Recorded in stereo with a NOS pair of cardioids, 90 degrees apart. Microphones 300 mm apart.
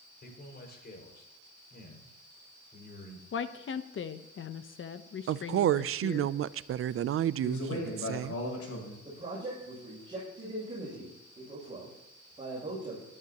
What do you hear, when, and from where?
0.2 s a man speaking: 35° left, 5.5 m
3.3 s a woman speaking: 45° left, 1.0 m
5.3 s a woman speaking: 55° right, 0.6 m
7.4 s a man speaking: 55° left, 8 m
9.1 s a man speaking: 20° right, 8 m